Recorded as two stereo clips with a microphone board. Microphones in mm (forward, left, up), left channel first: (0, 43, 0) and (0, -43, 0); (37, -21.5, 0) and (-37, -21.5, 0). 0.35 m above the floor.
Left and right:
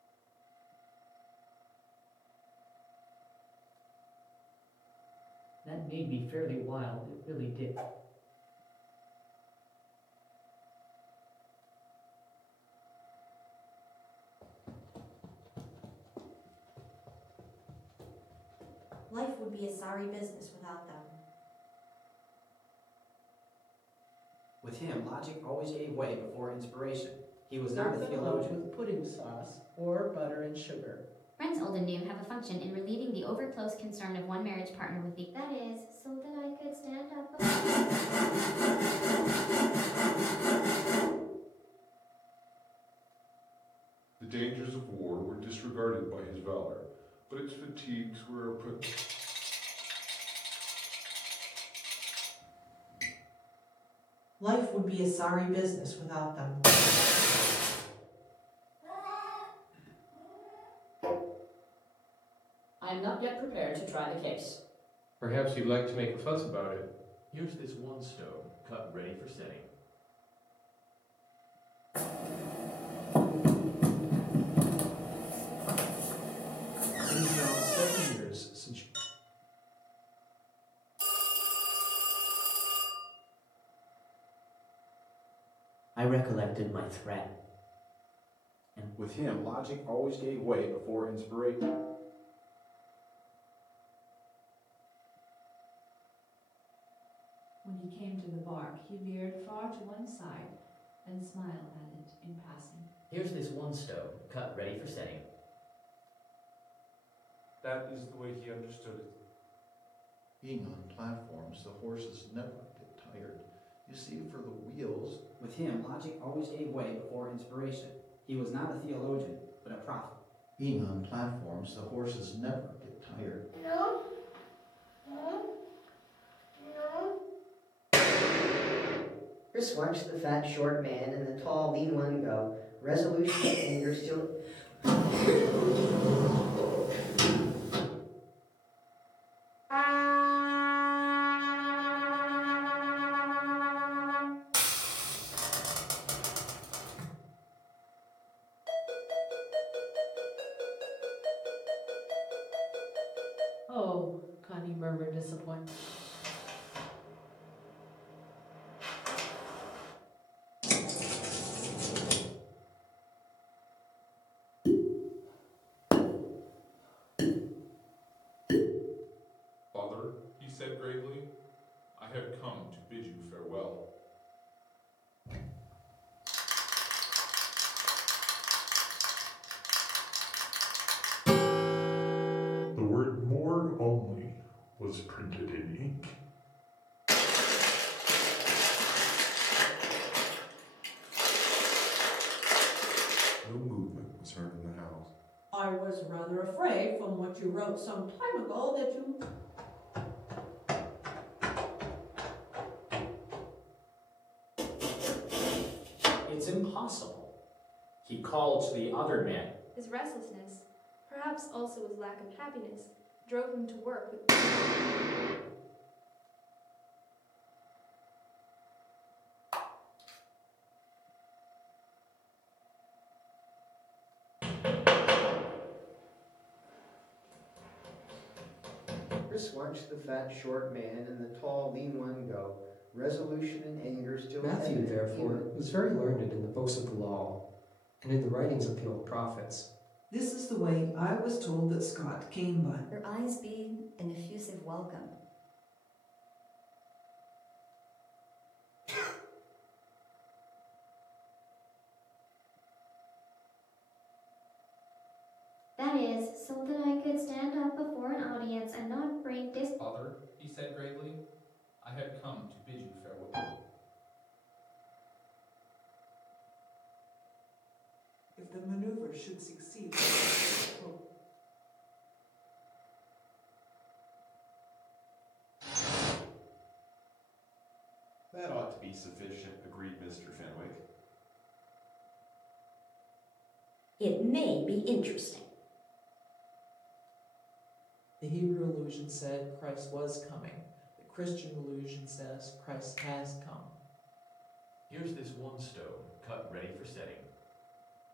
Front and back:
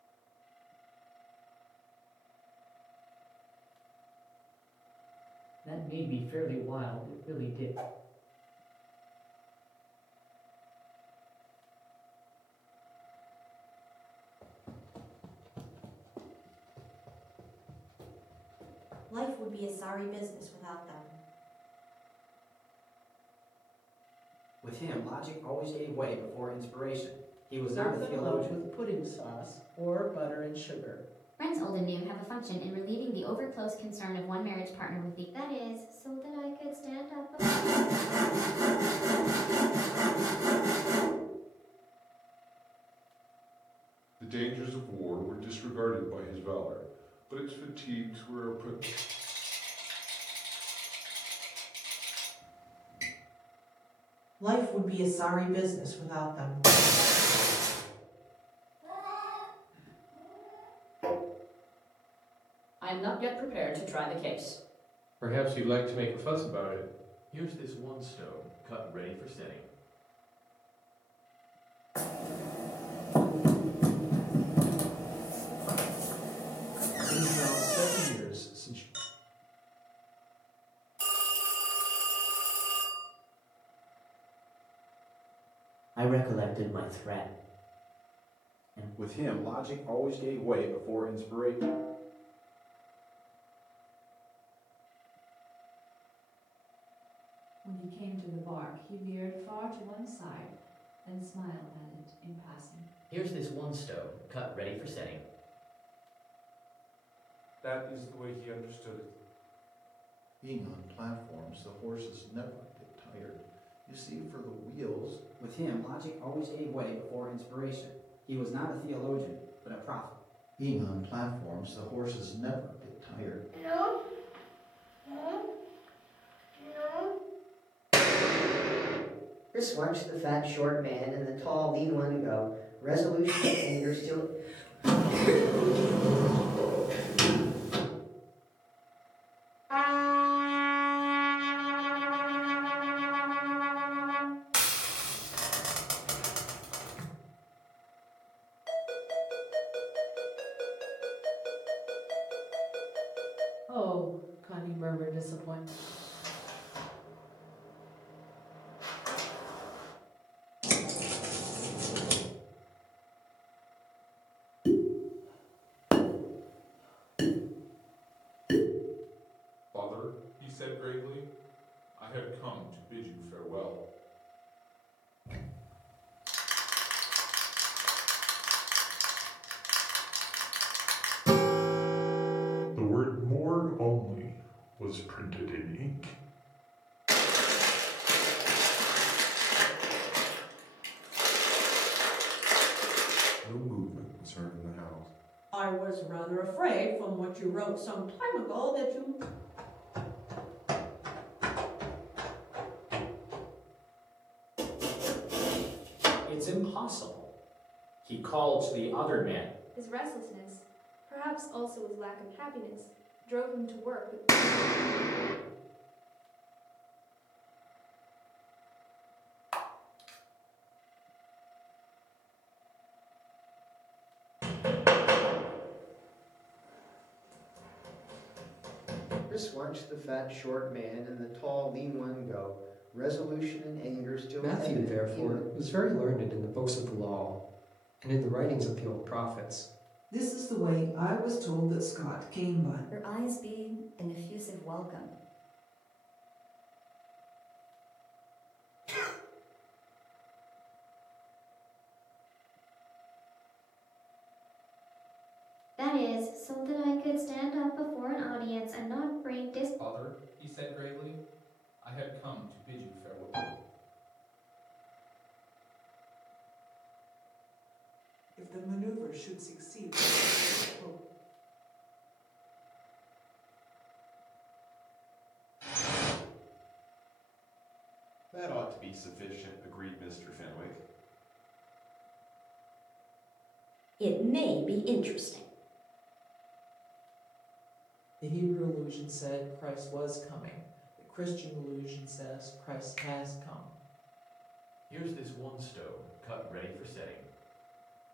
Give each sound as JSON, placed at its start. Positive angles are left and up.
{"t": 5.6, "sound": "a man speaking", "azimuth_deg": 40, "distance_m": 1.5}
{"t": 7.8, "sound": "a whoosh", "azimuth_deg": -145, "distance_m": 0.6}
{"t": 14.4, "sound": "footsteps", "azimuth_deg": 60, "distance_m": 0.9}
{"t": 19.1, "sound": "a woman speaking", "azimuth_deg": 120, "distance_m": 1.2}
{"t": 24.6, "sound": "a man speaking", "azimuth_deg": 10, "distance_m": 1.6}
{"t": 27.7, "sound": "a woman speaking", "azimuth_deg": -35, "distance_m": 1.0}
{"t": 31.4, "sound": "a woman speaking", "azimuth_deg": 10, "distance_m": 1.0}
{"t": 35.3, "sound": "a woman speaking", "azimuth_deg": -85, "distance_m": 1.3}
{"t": 37.4, "sound": "sawing", "azimuth_deg": 150, "distance_m": 0.9}
{"t": 44.2, "sound": "a man speaking", "azimuth_deg": -125, "distance_m": 1.0}
{"t": 48.8, "sound": "a rattle", "azimuth_deg": 175, "distance_m": 1.8}
{"t": 52.4, "sound": "a squeak", "azimuth_deg": 140, "distance_m": 1.3}
{"t": 54.4, "sound": "a woman speaking", "azimuth_deg": -175, "distance_m": 2.0}
{"t": 56.6, "sound": "breaking glass", "azimuth_deg": 155, "distance_m": 0.7}
{"t": 58.8, "sound": "a cat meowing", "azimuth_deg": 155, "distance_m": 1.5}
{"t": 61.0, "sound": "tapping", "azimuth_deg": -115, "distance_m": 1.8}
{"t": 62.8, "sound": "a woman speaking", "azimuth_deg": -95, "distance_m": 2.0}
{"t": 65.2, "sound": "a man speaking", "azimuth_deg": 145, "distance_m": 1.1}
{"t": 67.3, "sound": "a man speaking", "azimuth_deg": -95, "distance_m": 1.8}
{"t": 72.0, "sound": "knocking", "azimuth_deg": 25, "distance_m": 0.9}
{"t": 77.1, "sound": "a man speaking", "azimuth_deg": 15, "distance_m": 0.9}
{"t": 78.9, "sound": "a clink", "azimuth_deg": 135, "distance_m": 0.6}
{"t": 81.0, "sound": "a phone ringing", "azimuth_deg": -70, "distance_m": 1.6}
{"t": 86.0, "sound": "a man speaking", "azimuth_deg": 170, "distance_m": 1.5}
{"t": 89.0, "sound": "a man speaking", "azimuth_deg": -145, "distance_m": 2.0}
{"t": 91.6, "sound": "a snare drum", "azimuth_deg": -120, "distance_m": 1.3}
{"t": 97.6, "sound": "a woman speaking", "azimuth_deg": 145, "distance_m": 1.9}
{"t": 103.1, "sound": "a man speaking", "azimuth_deg": 65, "distance_m": 1.4}
{"t": 107.6, "sound": "a man speaking", "azimuth_deg": 30, "distance_m": 1.0}
{"t": 110.4, "sound": "a man speaking", "azimuth_deg": -160, "distance_m": 0.9}
{"t": 115.4, "sound": "a man speaking", "azimuth_deg": 160, "distance_m": 1.6}
{"t": 120.6, "sound": "a man speaking", "azimuth_deg": -150, "distance_m": 2.0}
{"t": 123.5, "sound": "a child speaking", "azimuth_deg": 110, "distance_m": 0.7}
{"t": 127.9, "sound": "an explosion", "azimuth_deg": 145, "distance_m": 2.0}
{"t": 129.5, "sound": "a man speaking", "azimuth_deg": -155, "distance_m": 1.6}
{"t": 133.3, "sound": "a gasp", "azimuth_deg": 115, "distance_m": 1.3}
{"t": 134.8, "sound": "a sliding door", "azimuth_deg": -95, "distance_m": 1.0}
{"t": 139.7, "sound": "a trumpet", "azimuth_deg": 120, "distance_m": 1.1}
{"t": 144.5, "sound": "frying", "azimuth_deg": -105, "distance_m": 0.9}
{"t": 148.7, "sound": "a ringtone", "azimuth_deg": -80, "distance_m": 1.3}
{"t": 153.7, "sound": "a woman speaking", "azimuth_deg": 160, "distance_m": 1.2}
{"t": 155.7, "sound": "a sliding door", "azimuth_deg": 10, "distance_m": 0.7}
{"t": 160.6, "sound": "a bird", "azimuth_deg": 140, "distance_m": 1.0}
{"t": 164.7, "sound": "a pop", "azimuth_deg": 75, "distance_m": 0.7}
{"t": 169.7, "sound": "a man speaking", "azimuth_deg": 180, "distance_m": 1.2}
{"t": 175.3, "sound": "ticking", "azimuth_deg": -120, "distance_m": 0.7}
{"t": 181.3, "sound": "a guitar", "azimuth_deg": 175, "distance_m": 0.6}
{"t": 182.8, "sound": "a man speaking", "azimuth_deg": 65, "distance_m": 1.2}
{"t": 187.1, "sound": "chewing", "azimuth_deg": 140, "distance_m": 0.9}
{"t": 193.4, "sound": "a man speaking", "azimuth_deg": 0, "distance_m": 1.0}
{"t": 195.5, "sound": "a woman speaking", "azimuth_deg": -80, "distance_m": 1.7}
{"t": 199.2, "sound": "running footsteps", "azimuth_deg": 115, "distance_m": 0.8}
{"t": 204.6, "sound": "chopping", "azimuth_deg": 170, "distance_m": 1.4}
{"t": 206.3, "sound": "a man speaking", "azimuth_deg": 130, "distance_m": 1.6}
{"t": 209.8, "sound": "a woman speaking", "azimuth_deg": 165, "distance_m": 1.0}
{"t": 214.3, "sound": "an explosion", "azimuth_deg": -45, "distance_m": 0.5}
{"t": 219.5, "sound": "a camera shutter", "azimuth_deg": -95, "distance_m": 1.1}
{"t": 224.4, "sound": "hammering", "azimuth_deg": -155, "distance_m": 0.5}
{"t": 229.3, "sound": "a man speaking", "azimuth_deg": -95, "distance_m": 0.9}
{"t": 234.4, "sound": "a man speaking", "azimuth_deg": 100, "distance_m": 1.0}
{"t": 240.1, "sound": "a woman speaking", "azimuth_deg": 170, "distance_m": 1.7}
{"t": 242.9, "sound": "a woman speaking", "azimuth_deg": -20, "distance_m": 0.9}
{"t": 248.9, "sound": "a cough", "azimuth_deg": -115, "distance_m": 2.0}
{"t": 255.8, "sound": "a woman speaking", "azimuth_deg": 95, "distance_m": 1.5}
{"t": 259.8, "sound": "a man speaking", "azimuth_deg": 160, "distance_m": 2.0}
{"t": 263.3, "sound": "a piano", "azimuth_deg": -60, "distance_m": 1.4}
{"t": 268.4, "sound": "a woman speaking", "azimuth_deg": 100, "distance_m": 1.2}
{"t": 269.9, "sound": "tearing paper", "azimuth_deg": -150, "distance_m": 0.7}
{"t": 275.6, "sound": "dripping", "azimuth_deg": -60, "distance_m": 1.1}
{"t": 278.3, "sound": "a man speaking", "azimuth_deg": -55, "distance_m": 1.2}
{"t": 284.0, "sound": "a woman speaking", "azimuth_deg": 130, "distance_m": 0.9}
{"t": 288.2, "sound": "a woman speaking", "azimuth_deg": 35, "distance_m": 0.9}
{"t": 293.0, "sound": "a finger snap", "azimuth_deg": 75, "distance_m": 0.9}
{"t": 294.9, "sound": "a man speaking", "azimuth_deg": 20, "distance_m": 1.5}